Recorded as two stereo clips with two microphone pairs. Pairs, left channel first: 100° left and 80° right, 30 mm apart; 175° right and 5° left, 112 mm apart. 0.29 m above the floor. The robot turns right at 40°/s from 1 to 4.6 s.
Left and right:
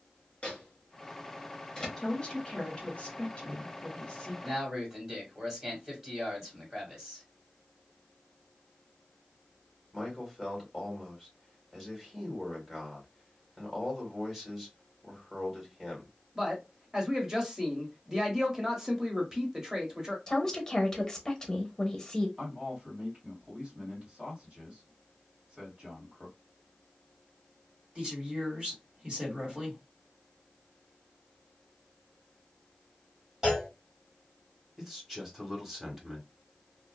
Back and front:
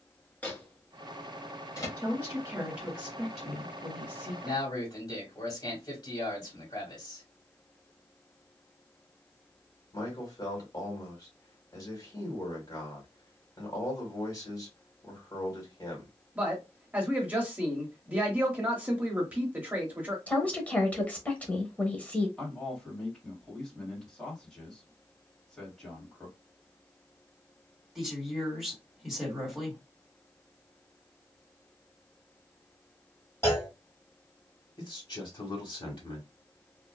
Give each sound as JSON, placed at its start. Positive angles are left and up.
{"t": 0.4, "sound": "a microwave", "azimuth_deg": 120, "distance_m": 1.0}
{"t": 2.0, "sound": "a woman speaking", "azimuth_deg": 55, "distance_m": 1.6}
{"t": 4.4, "sound": "a man speaking", "azimuth_deg": -150, "distance_m": 1.7}
{"t": 9.9, "sound": "a man speaking", "azimuth_deg": -150, "distance_m": 1.7}
{"t": 16.4, "sound": "a man speaking", "azimuth_deg": -45, "distance_m": 0.9}
{"t": 20.3, "sound": "a woman speaking", "azimuth_deg": 130, "distance_m": 0.9}
{"t": 22.4, "sound": "a man speaking", "azimuth_deg": -90, "distance_m": 1.7}
{"t": 27.9, "sound": "a woman speaking", "azimuth_deg": -80, "distance_m": 1.8}
{"t": 33.4, "sound": "a clunk", "azimuth_deg": -130, "distance_m": 1.8}
{"t": 34.8, "sound": "a man speaking", "azimuth_deg": -155, "distance_m": 1.3}